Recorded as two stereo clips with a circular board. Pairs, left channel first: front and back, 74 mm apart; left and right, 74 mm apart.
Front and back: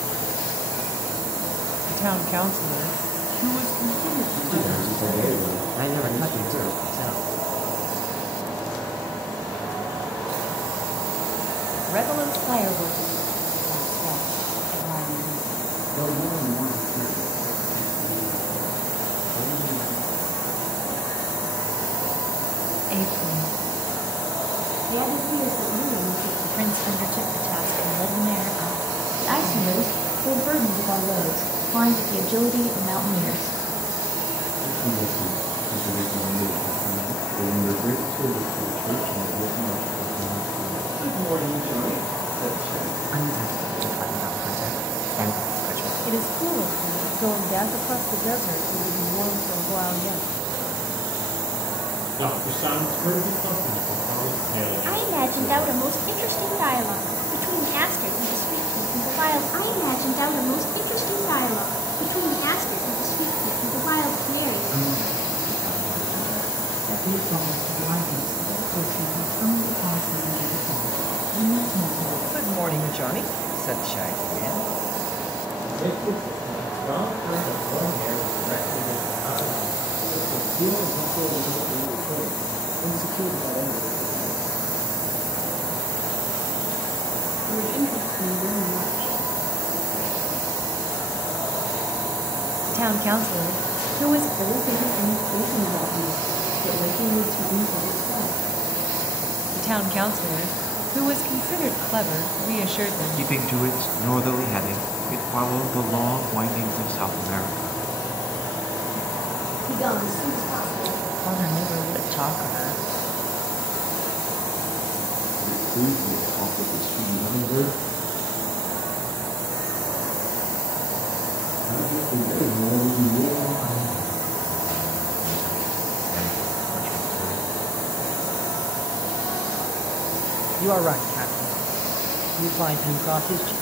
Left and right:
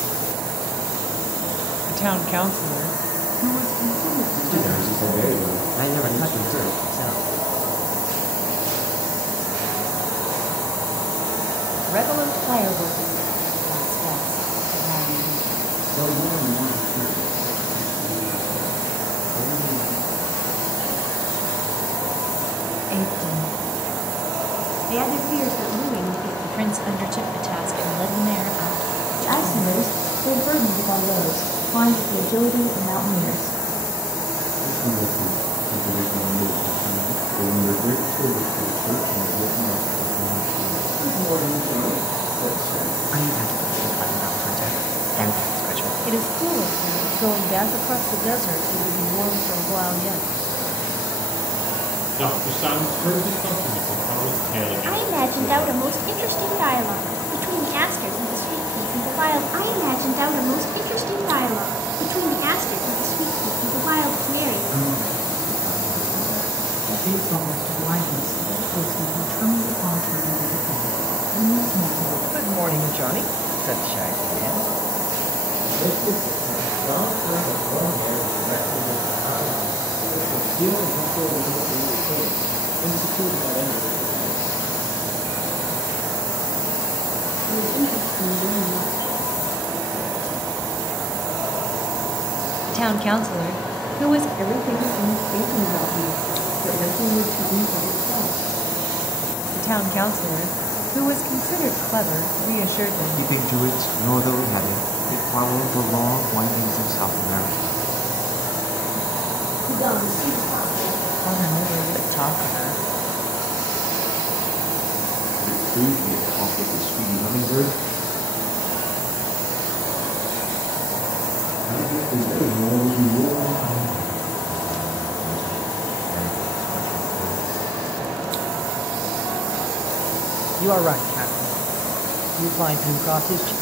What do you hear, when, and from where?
1.9 s a woman speaking: 175° left, 1.3 m; by 5.3 s 110° right, 3.5 m
4.3 s a man speaking: 175° right, 5 m
5.8 s a man speaking: 135° left, 2 m
11.9 s a woman speaking: 125° right, 1.5 m
15.9 s a man speaking: 50° right, 8 m
22.9 s a woman speaking: 120° right, 1.4 m
24.9 s a woman speaking: straight behind, 3.5 m
26.4 s a woman speaking: 155° right, 1.3 m
29.2 s a woman speaking: 95° left, 2 m
34.6 s a man speaking: 75° right, 8 m
40.9 s a man speaking: 110° right, 9.5 m
43.1 s a man speaking: 170° left, 1.3 m
46.0 s a woman speaking: 10° left, 1.2 m
52.2 s a man speaking: 170° right, 5 m
54.9 s a woman speaking: 135° right, 1.6 m
59.5 s a woman speaking: 40° right, 2.5 m
64.7 s a man speaking: 100° right, 8 m
67.0 s a woman speaking: straight behind, 2.5 m
72.3 s a man speaking: 60° right, 1.3 m
75.7 s a man speaking: 110° right, 9 m
80.5 s a man speaking: 160° left, 5.5 m
87.5 s a woman speaking: 120° left, 2.5 m
92.7 s a woman speaking: 160° left, 1.3 m
94.4 s a woman speaking: 160° left, 4 m
99.5 s a woman speaking: 100° left, 1.3 m
103.2 s a man speaking: 70° left, 1.8 m
109.7 s a woman speaking: 90° right, 9 m
111.2 s a woman speaking: 120° left, 1.2 m
115.4 s a man speaking: 10° right, 7.5 m
121.7 s a man speaking: 20° right, 7.5 m
123.6 s a man speaking: 90° left, 4 m
130.6 s a man speaking: 140° right, 1.0 m